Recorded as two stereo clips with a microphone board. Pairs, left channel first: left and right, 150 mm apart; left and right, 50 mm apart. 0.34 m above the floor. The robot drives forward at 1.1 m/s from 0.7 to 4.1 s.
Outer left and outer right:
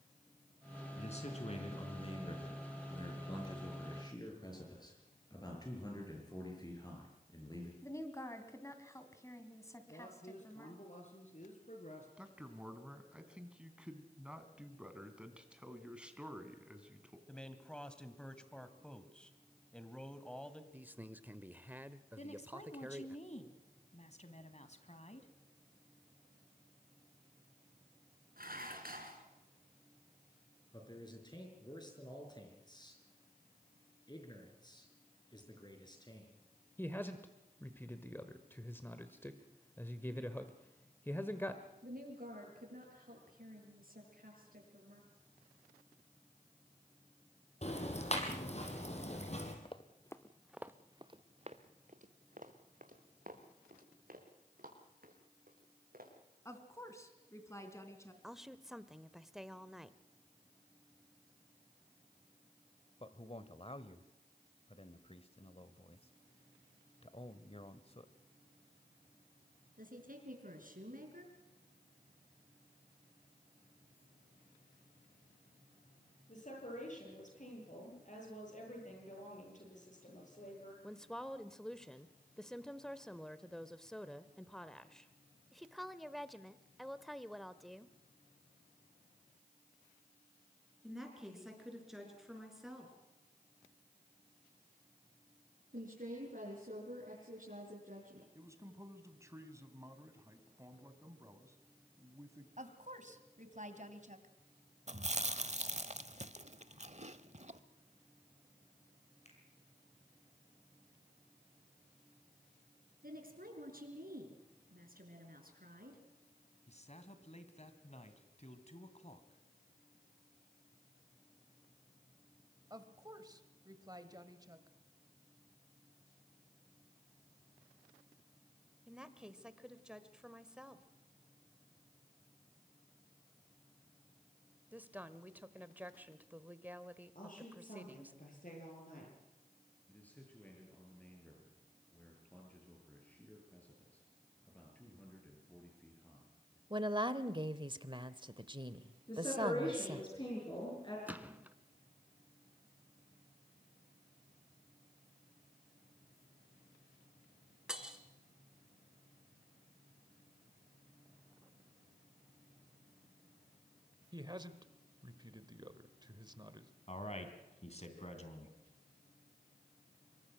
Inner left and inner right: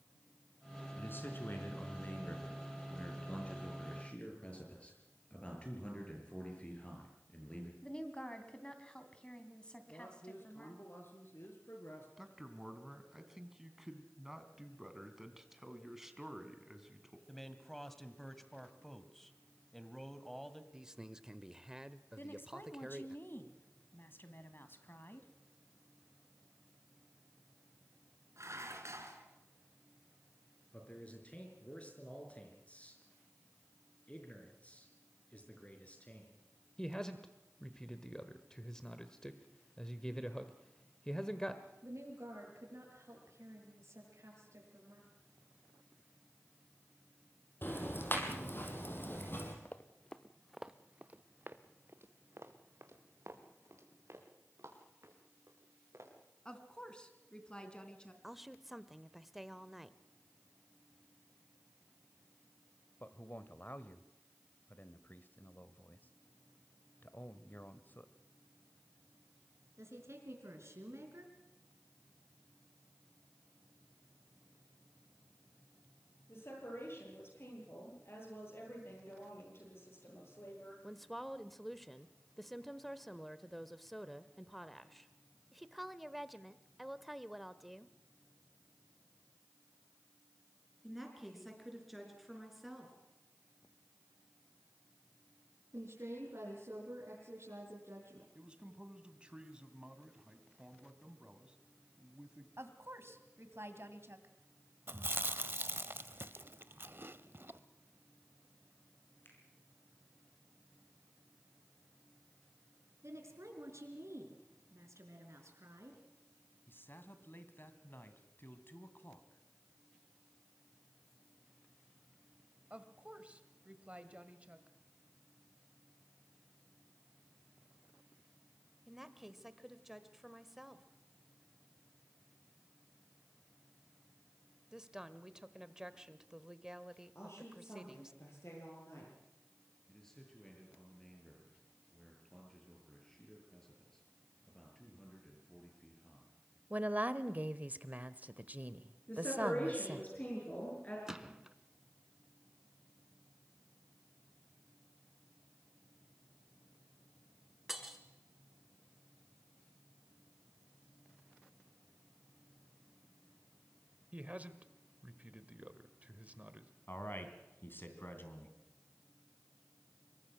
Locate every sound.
1.0 s a man speaking: 50° left (ahead or behind), 4 m; by 7.7 s 25° left (ahead or behind), 6.5 m
7.8 s a woman speaking: 20° left (ahead or behind), 3 m
9.9 s a man speaking: 55° left (ahead or behind), 5.5 m
12.2 s a man speaking: 5° right (ahead or behind), 3 m
17.3 s a man speaking: 5° left (ahead or behind), 2 m
20.7 s a man speaking: 10° right (ahead or behind), 0.9 m
22.2 s a woman speaking: 50° left (ahead or behind), 2 m
28.4 s dishes clattering: 80° right, 2.5 m
30.7 s a man speaking: 30° left (ahead or behind), 5 m
36.8 s a man speaking: 15° left (ahead or behind), 1.3 m
41.8 s a woman speaking: 70° right (ahead or behind), 8 m
47.6 s ticking: 45° left (ahead or behind), 3.5 m
49.6 s running footsteps: 35° left (ahead or behind), 1.5 m; by 56.1 s 80° right, 7 m
56.5 s a woman speaking: 20° left (ahead or behind), 3 m
58.2 s a woman speaking: 5° right (ahead or behind), 0.9 m
63.0 s a man speaking: 40° left (ahead or behind), 1.3 m
69.8 s a woman speaking: 65° right (ahead or behind), 5 m
76.3 s a woman speaking: 55° left (ahead or behind), 10 m
80.8 s a woman speaking: 5° left (ahead or behind), 0.9 m
85.5 s a woman speaking: centre (ahead or behind), 0.9 m
90.8 s a woman speaking: centre (ahead or behind), 5.5 m
95.7 s a woman speaking: 65° right (ahead or behind), 5.5 m
98.3 s a man speaking: 20° right (ahead or behind), 2.5 m
102.6 s a woman speaking: 55° right (ahead or behind), 2.5 m
104.9 s chewing: 50° right (ahead or behind), 0.9 m
109.2 s a finger snap: 45° left (ahead or behind), 4 m
113.0 s a woman speaking: 75° right (ahead or behind), 5 m
116.7 s a man speaking: 50° left (ahead or behind), 2 m
122.7 s a woman speaking: 25° right (ahead or behind), 1.6 m
128.9 s a woman speaking: 5° right (ahead or behind), 1.6 m
134.7 s a woman speaking: 10° right (ahead or behind), 1.2 m
137.2 s a woman speaking: 65° left (ahead or behind), 10 m
139.9 s a man speaking: 10° left (ahead or behind), 6.5 m
146.7 s a woman speaking: 35° right (ahead or behind), 1.1 m
149.1 s a woman speaking: 30° left (ahead or behind), 6.5 m
151.1 s a gunshot: 10° right (ahead or behind), 0.9 m
157.7 s breaking glass: 5° right (ahead or behind), 2.5 m
164.1 s a man speaking: 30° right (ahead or behind), 1.5 m
166.9 s a man speaking: 45° left (ahead or behind), 3 m